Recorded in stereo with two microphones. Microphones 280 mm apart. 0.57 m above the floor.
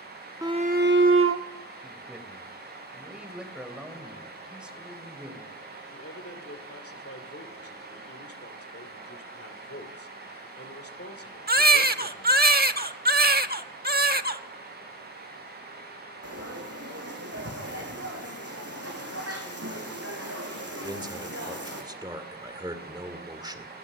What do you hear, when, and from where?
0.4 s a shout: 10° right (ahead or behind), 0.6 m; by 1.5 s 50° right (ahead or behind), 1.1 m
1.8 s a man speaking: 5° right (ahead or behind), 2.5 m
5.9 s a man speaking: 55° left (ahead or behind), 2.5 m
11.5 s a baby crying: 35° right (ahead or behind), 0.9 m
16.2 s frying: 55° right (ahead or behind), 5 m
20.8 s a man speaking: 15° right (ahead or behind), 2 m